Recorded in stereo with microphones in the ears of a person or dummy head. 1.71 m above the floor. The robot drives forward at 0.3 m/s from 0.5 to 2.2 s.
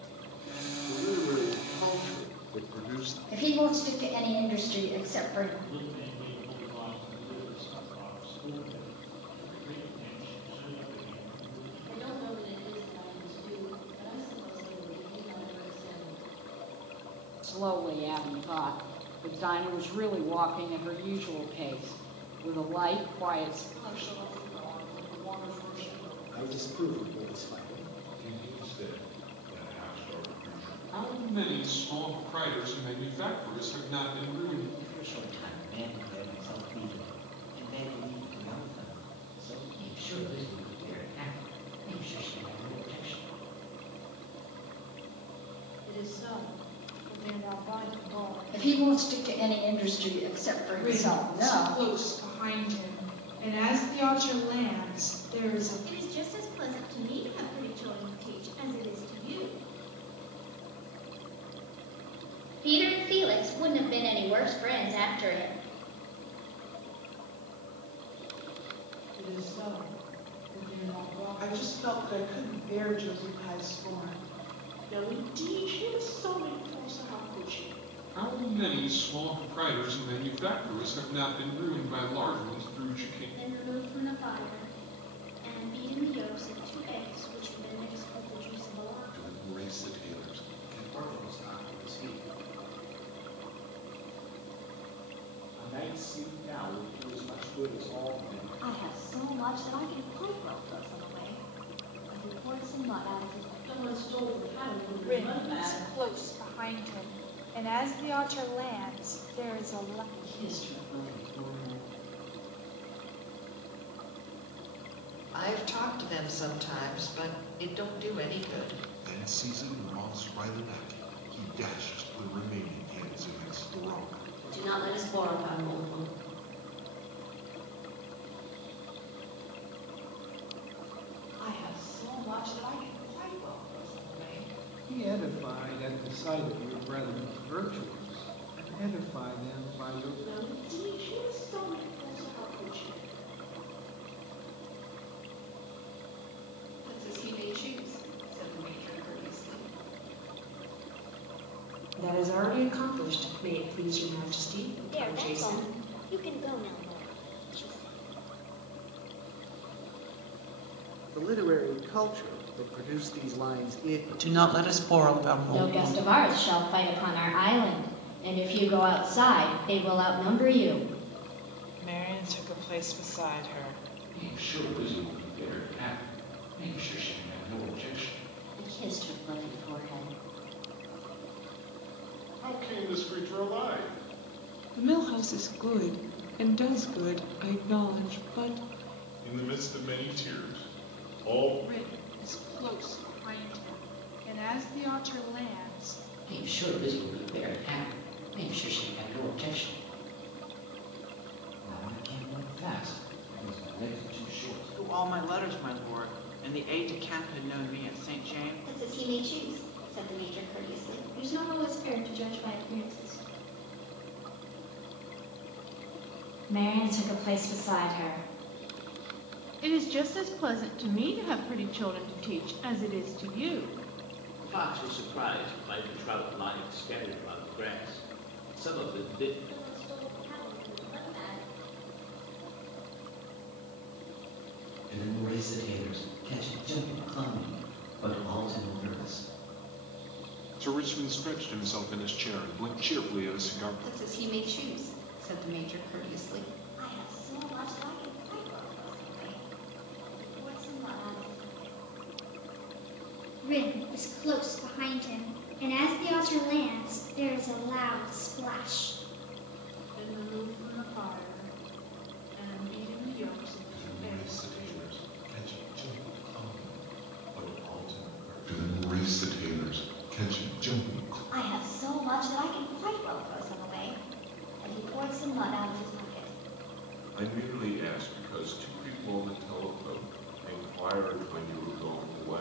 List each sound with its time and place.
0.9 s a man speaking: 45° left (ahead or behind), 0.8 m; by 3.2 s 70° left (ahead or behind), 0.6 m
3.3 s a woman speaking: 45° left (ahead or behind), 1.4 m
5.6 s a man speaking: 10° left (ahead or behind), 1.8 m
11.9 s a woman speaking: 10° right (ahead or behind), 3 m
17.4 s a woman speaking: 10° right (ahead or behind), 0.6 m
23.7 s a woman speaking: 10° left (ahead or behind), 1.6 m
26.3 s a man speaking: 80° left, 1.8 m
28.2 s a man speaking: centre (ahead or behind), 3 m
30.9 s a man speaking: 20° left (ahead or behind), 2.5 m
34.8 s a man speaking: 30° left (ahead or behind), 1.5 m
39.8 s a man speaking: 60° left (ahead or behind), 3 m
45.9 s a woman speaking: 60° left (ahead or behind), 1.6 m
48.5 s a woman speaking: 55° left (ahead or behind), 1.3 m
50.8 s a woman speaking: 80° left, 2.5 m
55.9 s a woman speaking: 50° right (ahead or behind), 1.4 m
62.6 s a woman speaking: 45° right (ahead or behind), 0.9 m
69.2 s a woman speaking: 15° left (ahead or behind), 3 m
71.4 s a woman speaking: 70° left (ahead or behind), 2.5 m
74.9 s a woman speaking: 25° right (ahead or behind), 1.8 m
78.2 s a man speaking: 5° right (ahead or behind), 4 m
83.4 s a woman speaking: 65° left (ahead or behind), 1.8 m
89.1 s a man speaking: 65° left (ahead or behind), 1.1 m
90.9 s a man speaking: 75° left (ahead or behind), 2.5 m
95.6 s a man speaking: 15° left (ahead or behind), 0.6 m
98.6 s a woman speaking: 75° left (ahead or behind), 0.5 m
103.7 s a woman speaking: 65° left (ahead or behind), 2.5 m
105.0 s a woman speaking: 10° left (ahead or behind), 0.5 m
110.1 s a woman speaking: 70° left (ahead or behind), 3.5 m
115.3 s a woman speaking: 65° left (ahead or behind), 1.1 m
119.0 s a man speaking: 75° right (ahead or behind), 1.1 m
124.4 s a woman speaking: 80° left, 3 m
131.4 s a woman speaking: 60° left (ahead or behind), 3 m
134.9 s a man speaking: 5° left (ahead or behind), 0.9 m
140.2 s a woman speaking: 35° left (ahead or behind), 3.5 m
146.9 s a woman speaking: 40° left (ahead or behind), 1.8 m
152.0 s a woman speaking: 45° right (ahead or behind), 1.4 m
154.9 s a woman speaking: 40° left (ahead or behind), 0.6 m
161.2 s a man speaking: 65° right (ahead or behind), 0.6 m
164.1 s a woman speaking: 80° right, 0.7 m
165.5 s a woman speaking: 25° left (ahead or behind), 1.1 m
171.8 s a woman speaking: 50° left (ahead or behind), 0.6 m
174.1 s a man speaking: 35° left (ahead or behind), 3 m
178.6 s a woman speaking: 15° left (ahead or behind), 1.0 m
182.4 s a man speaking: 10° right (ahead or behind), 1.4 m
184.8 s a woman speaking: 80° left, 0.6 m
189.2 s a man speaking: 80° left, 1.4 m
191.6 s a woman speaking: 55° left (ahead or behind), 0.6 m
196.3 s a man speaking: 75° left (ahead or behind), 3 m
201.6 s a man speaking: 30° left (ahead or behind), 0.8 m
204.8 s a woman speaking: 70° left (ahead or behind), 0.7 m
208.7 s a woman speaking: 20° left (ahead or behind), 2.5 m
211.1 s a woman speaking: 70° left (ahead or behind), 2 m
216.5 s a woman speaking: 45° left (ahead or behind), 0.6 m
219.6 s a woman speaking: 5° right (ahead or behind), 0.5 m
224.4 s a man speaking: 45° left (ahead or behind), 0.8 m
229.5 s a woman speaking: 45° left (ahead or behind), 3 m
234.9 s a man speaking: 55° left (ahead or behind), 3 m
240.6 s a man speaking: centre (ahead or behind), 0.6 m
243.8 s a woman speaking: 55° right (ahead or behind), 1.1 m
246.8 s a woman speaking: 45° left (ahead or behind), 2 m
253.4 s a woman speaking: 50° left (ahead or behind), 1.9 m
260.0 s a woman speaking: 55° left (ahead or behind), 1.1 m
263.7 s a man speaking: 5° right (ahead or behind), 3 m
268.5 s a man speaking: 15° right (ahead or behind), 3 m
271.3 s a woman speaking: 45° left (ahead or behind), 1.4 m
277.1 s a man speaking: 55° right (ahead or behind), 1.6 m